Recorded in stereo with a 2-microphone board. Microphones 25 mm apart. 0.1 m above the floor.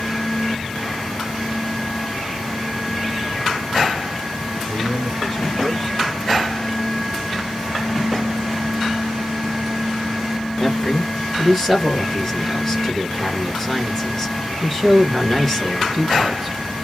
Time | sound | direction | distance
4.7 | a man speaking | centre (ahead or behind) | 1.6 m
10.6 | a man speaking | 20° left (ahead or behind) | 1.2 m